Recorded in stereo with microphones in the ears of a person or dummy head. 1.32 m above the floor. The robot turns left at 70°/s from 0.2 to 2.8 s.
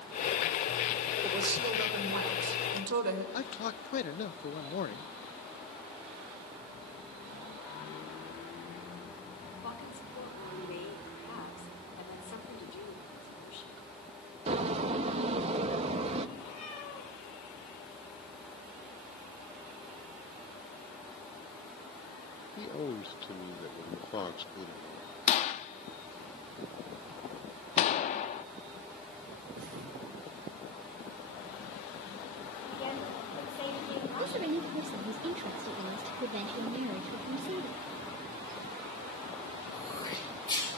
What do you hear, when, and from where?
1.2 s a woman speaking: 15° right, 4 m; by 3.2 s 125° right, 4 m
3.3 s a man speaking: 40° left (ahead or behind), 0.5 m
9.6 s a woman speaking: 80° left, 3.5 m
14.5 s a door slam: 35° right (ahead or behind), 1.4 m
16.4 s a cat meowing: 40° left (ahead or behind), 8.5 m
22.6 s a man speaking: 20° left (ahead or behind), 0.6 m
25.3 s a gunshot: 35° left (ahead or behind), 1.0 m
29.5 s a thud: 45° right (ahead or behind), 1.5 m
32.6 s a woman speaking: 30° left (ahead or behind), 7.5 m
34.2 s a woman speaking: 35° right (ahead or behind), 0.9 m
39.7 s throat clearing: 25° left (ahead or behind), 6.5 m